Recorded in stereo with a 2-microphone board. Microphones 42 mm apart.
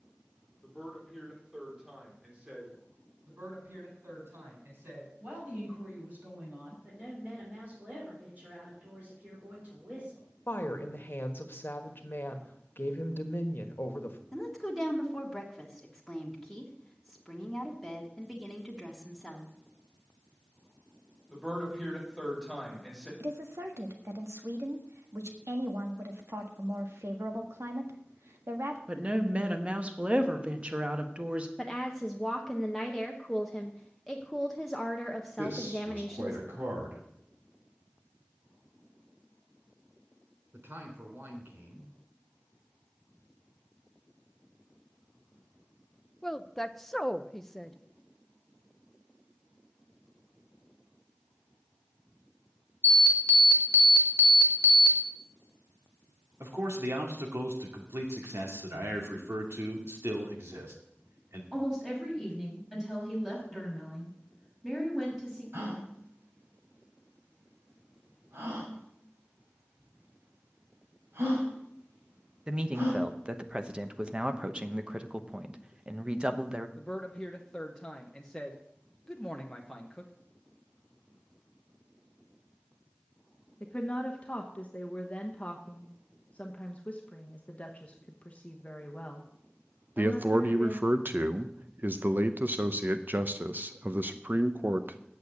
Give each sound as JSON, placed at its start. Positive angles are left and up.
{"t": 0.6, "sound": "a man speaking", "side_deg": 0, "distance_m": 4.0}
{"t": 3.3, "sound": "a man speaking", "side_deg": -70, "distance_m": 5.0}
{"t": 5.2, "sound": "a woman speaking", "side_deg": -45, "distance_m": 6.0}
{"t": 6.8, "sound": "a woman speaking", "side_deg": -35, "distance_m": 4.0}
{"t": 10.5, "sound": "a woman speaking", "side_deg": 55, "distance_m": 1.4}
{"t": 14.3, "sound": "a woman speaking", "side_deg": 5, "distance_m": 1.6}
{"t": 21.3, "sound": "a man speaking", "side_deg": -10, "distance_m": 5.5}
{"t": 23.2, "sound": "a woman speaking", "side_deg": -85, "distance_m": 1.6}
{"t": 28.9, "sound": "a woman speaking", "side_deg": -30, "distance_m": 1.0}
{"t": 31.6, "sound": "a woman speaking", "side_deg": 5, "distance_m": 0.8}
{"t": 35.4, "sound": "a man speaking", "side_deg": -65, "distance_m": 3.0}
{"t": 40.5, "sound": "a man speaking", "side_deg": -55, "distance_m": 3.5}
{"t": 46.2, "sound": "a woman speaking", "side_deg": 5, "distance_m": 0.6}
{"t": 52.8, "sound": "an alarm", "side_deg": -70, "distance_m": 1.8}
{"t": 56.4, "sound": "a man speaking", "side_deg": -80, "distance_m": 2.5}
{"t": 61.5, "sound": "a woman speaking", "side_deg": -10, "distance_m": 5.5}
{"t": 65.5, "sound": "a gasp", "side_deg": -80, "distance_m": 4.0}
{"t": 72.5, "sound": "a man speaking", "side_deg": -25, "distance_m": 0.9}
{"t": 76.8, "sound": "a man speaking", "side_deg": 15, "distance_m": 0.9}
{"t": 83.6, "sound": "a woman speaking", "side_deg": 30, "distance_m": 1.0}
{"t": 90.0, "sound": "a man speaking", "side_deg": -50, "distance_m": 0.6}